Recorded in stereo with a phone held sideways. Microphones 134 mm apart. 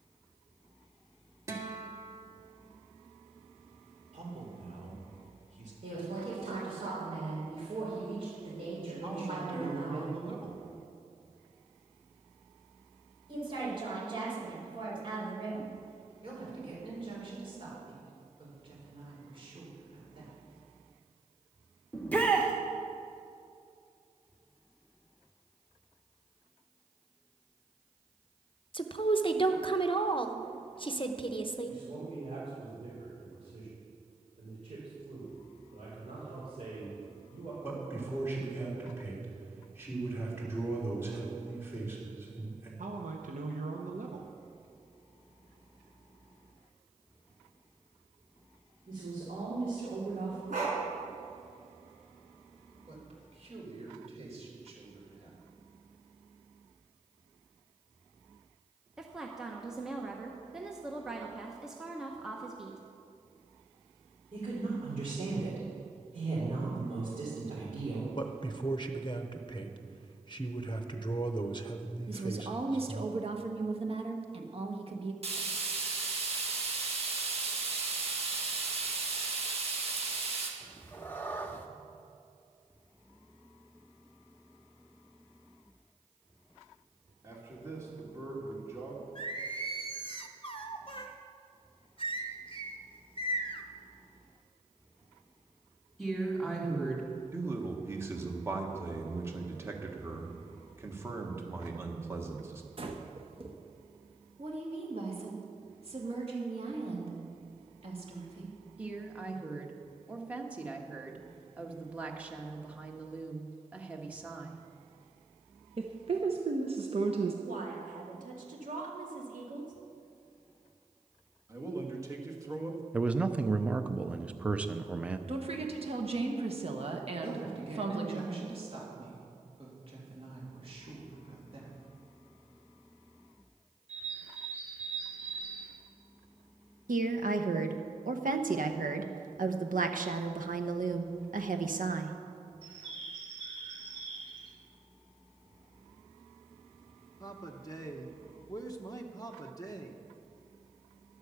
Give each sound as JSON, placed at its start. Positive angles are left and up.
{"t": 1.5, "sound": "a guitar", "side_deg": -20, "distance_m": 1.7}
{"t": 4.1, "sound": "a man speaking", "side_deg": -65, "distance_m": 3.0}
{"t": 5.8, "sound": "a woman speaking", "side_deg": -60, "distance_m": 3.5}
{"t": 9.0, "sound": "a man speaking", "side_deg": -40, "distance_m": 2.5}
{"t": 13.3, "sound": "a woman speaking", "side_deg": -40, "distance_m": 4.5}
{"t": 16.2, "sound": "a woman speaking", "side_deg": -40, "distance_m": 4.5}
{"t": 21.9, "sound": "a shout", "side_deg": 10, "distance_m": 0.8}
{"t": 28.7, "sound": "a woman speaking", "side_deg": 40, "distance_m": 0.8}
{"t": 31.7, "sound": "a man speaking", "side_deg": -70, "distance_m": 4.0}
{"t": 37.6, "sound": "a man speaking", "side_deg": -15, "distance_m": 3.5}
{"t": 42.8, "sound": "a man speaking", "side_deg": -70, "distance_m": 0.9}
{"t": 48.9, "sound": "a woman speaking", "side_deg": -75, "distance_m": 2.5}
{"t": 50.5, "sound": "a dog barking", "side_deg": -80, "distance_m": 5.0}
{"t": 52.9, "sound": "a man speaking", "side_deg": -55, "distance_m": 3.5}
{"t": 59.0, "sound": "a woman speaking", "side_deg": -5, "distance_m": 0.9}
{"t": 64.3, "sound": "a woman speaking", "side_deg": -70, "distance_m": 3.5}
{"t": 68.1, "sound": "a man speaking", "side_deg": 35, "distance_m": 0.8}
{"t": 72.1, "sound": "a woman speaking", "side_deg": -45, "distance_m": 1.2}
{"t": 75.2, "sound": "frying", "side_deg": -45, "distance_m": 1.6}
{"t": 80.6, "sound": "a cat meowing", "side_deg": 15, "distance_m": 0.9}
{"t": 87.2, "sound": "a man speaking", "side_deg": -20, "distance_m": 3.0}
{"t": 89.2, "sound": "singing", "side_deg": 40, "distance_m": 0.8}
{"t": 96.0, "sound": "a woman speaking", "side_deg": 0, "distance_m": 3.0}
{"t": 97.3, "sound": "a man speaking", "side_deg": -20, "distance_m": 1.4}
{"t": 102.8, "sound": "breathing", "side_deg": -40, "distance_m": 1.0}
{"t": 104.4, "sound": "a woman speaking", "side_deg": -45, "distance_m": 2.5}
{"t": 108.8, "sound": "a woman speaking", "side_deg": -10, "distance_m": 1.3}
{"t": 115.8, "sound": "a woman speaking", "side_deg": -45, "distance_m": 0.8}
{"t": 117.4, "sound": "a woman speaking", "side_deg": -75, "distance_m": 2.5}
{"t": 121.5, "sound": "a man speaking", "side_deg": -25, "distance_m": 1.4}
{"t": 122.9, "sound": "a man speaking", "side_deg": -10, "distance_m": 0.6}
{"t": 125.3, "sound": "a woman speaking", "side_deg": -45, "distance_m": 1.3}
{"t": 127.2, "sound": "a woman speaking", "side_deg": -45, "distance_m": 2.5}
{"t": 133.9, "sound": "a bird", "side_deg": -65, "distance_m": 3.0}
{"t": 136.9, "sound": "a woman speaking", "side_deg": -80, "distance_m": 0.9}
{"t": 142.6, "sound": "a bird", "side_deg": -45, "distance_m": 3.0}
{"t": 147.2, "sound": "a man speaking", "side_deg": 25, "distance_m": 0.7}